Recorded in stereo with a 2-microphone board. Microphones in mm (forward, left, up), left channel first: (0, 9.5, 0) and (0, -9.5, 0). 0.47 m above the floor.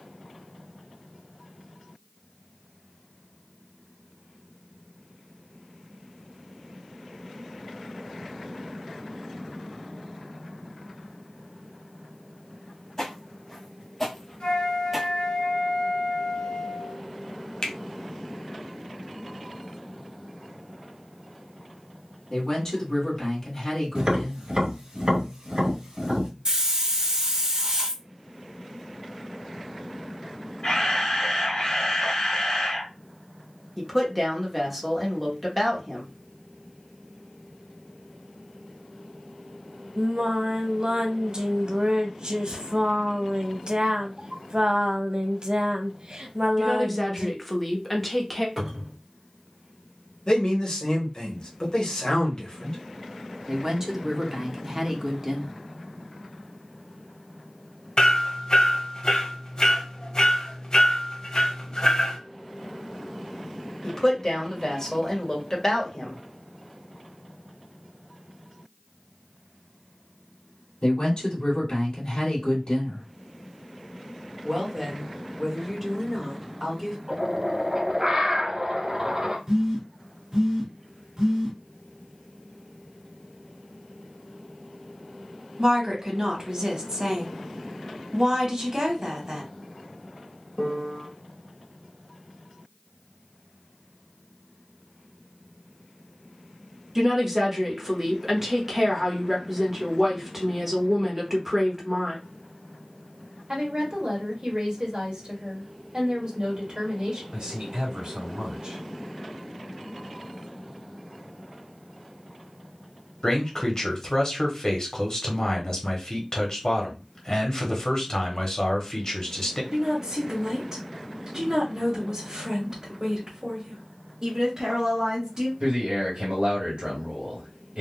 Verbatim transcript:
They went to the riverbank and had a good dinner. He put down the vessel and looked about him. My London Bridge is falling down, falling down. My Do not exaggerate, Philippe, and take care. They mean the same things, but they sound different. They went to the riverbank and had a good dinner. He put down the vessel and looked about him. They went to the riverbank and had a good dinner. Well then, whether you do or not, I'll give... Margaret could not resist saying, "Why did you go there, then?" Do not exaggerate, Philippe, and take care how you represent your wife to me as a woman of depraved mind. Having read the letter, he raised his eyes to her, and there was no determination. I see ever so much. Strange creature thrust her face close to mine as my feet touched bottom, and for the first time I saw her features distinct. Did you not see the light? Did you not know there was a friend that waited for you? Even if parallel lines do... Through the air came a louder drum roll.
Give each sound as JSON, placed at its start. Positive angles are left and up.
{"t": 13.0, "sound": "footsteps", "side_deg": 20, "distance_m": 1.5}
{"t": 14.4, "sound": "a flute", "side_deg": 60, "distance_m": 1.1}
{"t": 17.6, "sound": "a finger snap", "side_deg": 35, "distance_m": 0.7}
{"t": 22.3, "sound": "a woman speaking", "side_deg": 20, "distance_m": 1.5}
{"t": 23.9, "sound": "tapping", "side_deg": -70, "distance_m": 2.0}
{"t": 26.4, "sound": "a hiss", "side_deg": -50, "distance_m": 1.4}
{"t": 30.6, "sound": "a camera shutter", "side_deg": 45, "distance_m": 1.6}
{"t": 33.8, "sound": "a woman speaking", "side_deg": -5, "distance_m": 0.9}
{"t": 40.0, "sound": "singing", "side_deg": -55, "distance_m": 0.5}
{"t": 46.6, "sound": "a woman speaking", "side_deg": 0, "distance_m": 0.8}
{"t": 48.6, "sound": "a cupboard door", "side_deg": -20, "distance_m": 1.4}
{"t": 50.3, "sound": "a man speaking", "side_deg": 50, "distance_m": 1.2}
{"t": 53.5, "sound": "a woman speaking", "side_deg": -25, "distance_m": 0.8}
{"t": 58.0, "sound": "hammering", "side_deg": 50, "distance_m": 0.7}
{"t": 63.8, "sound": "a woman speaking", "side_deg": 25, "distance_m": 1.5}
{"t": 70.8, "sound": "a woman speaking", "side_deg": 45, "distance_m": 1.9}
{"t": 74.4, "sound": "a woman speaking", "side_deg": -10, "distance_m": 1.4}
{"t": 77.1, "sound": "a bird", "side_deg": -30, "distance_m": 0.7}
{"t": 79.5, "sound": "a phone buzzing", "side_deg": -35, "distance_m": 0.9}
{"t": 85.6, "sound": "a woman speaking", "side_deg": -40, "distance_m": 1.3}
{"t": 90.6, "sound": "a piano", "side_deg": 5, "distance_m": 0.7}
{"t": 97.0, "sound": "a woman speaking", "side_deg": -20, "distance_m": 1.1}
{"t": 103.5, "sound": "a woman speaking", "side_deg": -55, "distance_m": 1.7}
{"t": 107.3, "sound": "a man speaking", "side_deg": -50, "distance_m": 2.0}
{"t": 113.2, "sound": "a man speaking", "side_deg": 30, "distance_m": 1.0}
{"t": 119.7, "sound": "a woman speaking", "side_deg": -35, "distance_m": 1.5}
{"t": 124.2, "sound": "a woman speaking", "side_deg": -40, "distance_m": 1.2}
{"t": 125.6, "sound": "a man speaking", "side_deg": -65, "distance_m": 1.9}